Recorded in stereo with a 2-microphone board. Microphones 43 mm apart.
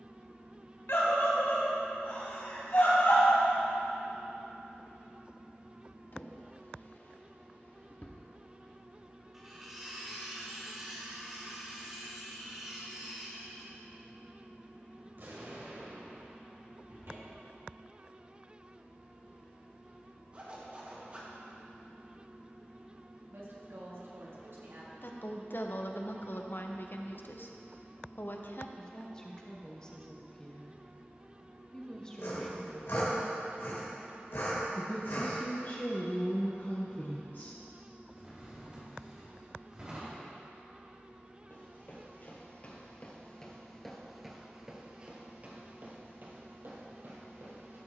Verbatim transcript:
That old devil with the knuckle mine, we can use this. Oh, what happened? That's your trouble, says old Peter. You go stretch your legs. The good sister showed no more confidence.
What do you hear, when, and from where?
0.9 s a scream: 60° left (ahead or behind), 1.5 m
6.1 s a drawer: 45° left (ahead or behind), 0.7 m
9.3 s cutlery clinking: 5° right (ahead or behind), 1.7 m
15.1 s an explosion: 50° right (ahead or behind), 1.4 m
16.9 s a cupboard door: 70° right (ahead or behind), 3 m
20.3 s a zipper: 30° right (ahead or behind), 1.4 m
23.3 s a woman speaking: 65° right (ahead or behind), 1.7 m
25.0 s a woman speaking: 50° left (ahead or behind), 0.6 m
28.8 s a woman speaking: 15° left (ahead or behind), 1.0 m
32.2 s sawing: 65° left (ahead or behind), 2.0 m
34.8 s a woman speaking: 40° left (ahead or behind), 0.8 m
38.1 s a drawer: 25° right (ahead or behind), 2.5 m
41.5 s running footsteps: 55° left (ahead or behind), 1.8 m; by 47.8 s 60° right (ahead or behind), 2.5 m